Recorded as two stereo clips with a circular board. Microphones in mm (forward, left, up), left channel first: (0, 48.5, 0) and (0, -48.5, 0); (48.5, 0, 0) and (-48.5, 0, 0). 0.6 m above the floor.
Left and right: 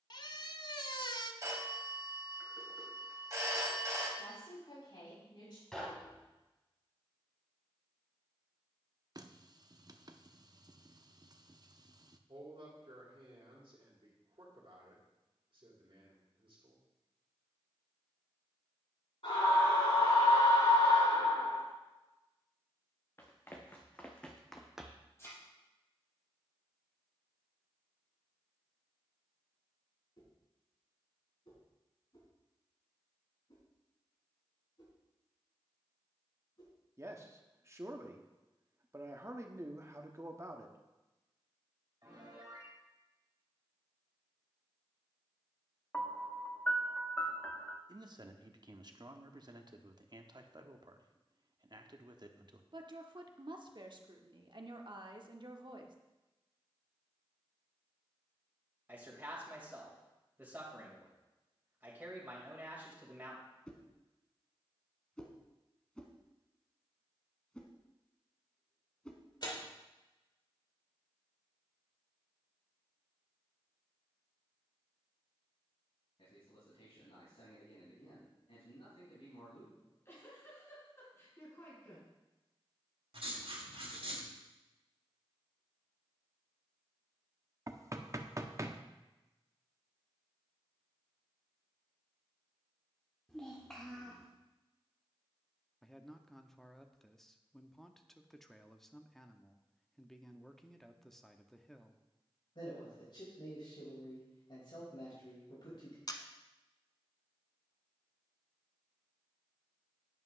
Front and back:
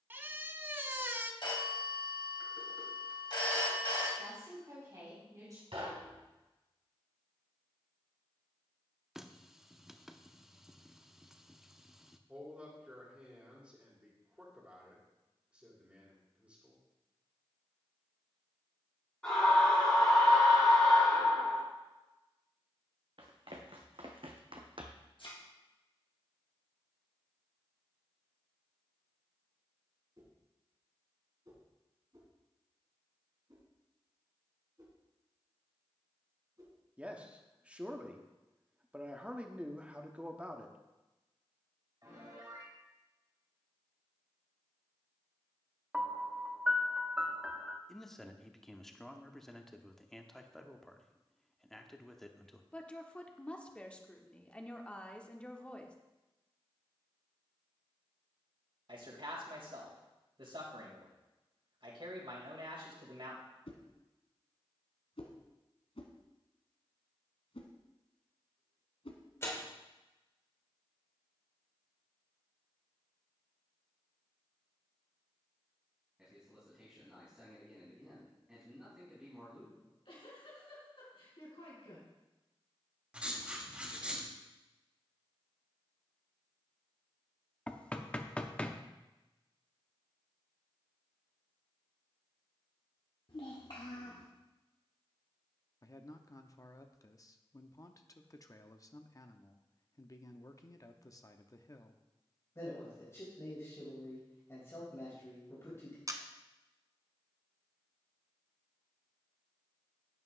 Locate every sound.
0.1 s a squeak: 115° left, 0.7 m
1.4 s a phone ringing: 35° right, 2.5 m
4.2 s a woman speaking: 130° left, 4.5 m
5.7 s knocking: 175° left, 3 m
9.2 s a running tap: 95° right, 0.6 m
12.3 s a man speaking: 105° right, 2.5 m
19.2 s a scream: 80° left, 6 m
23.2 s running footsteps: 155° left, 2 m; by 25.1 s 160° right, 1.1 m
25.2 s a thud: 30° left, 3.5 m
30.2 s a whoosh: 130° left, 5 m
37.0 s a man speaking: 115° right, 1.0 m
42.0 s a piano: 135° right, 3 m
45.9 s a piano: 120° left, 0.7 m
47.9 s a man speaking: 85° right, 0.9 m
52.7 s a woman speaking: 75° right, 1.1 m
58.9 s a man speaking: 160° right, 3 m
63.7 s a whoosh: 10° left, 1.4 m
69.4 s tearing paper: 60° left, 2.5 m
76.2 s a man speaking: 100° left, 4.5 m
79.8 s a giggle: 30° left, 4 m
83.1 s writing: 100° right, 2 m
87.7 s knocking: 70° right, 0.7 m
93.3 s a child speaking: 10° left, 1.3 m
95.8 s a man speaking: 5° left, 0.7 m
102.5 s a man speaking: 60° left, 3.5 m
106.1 s a camera shutter: 130° left, 0.9 m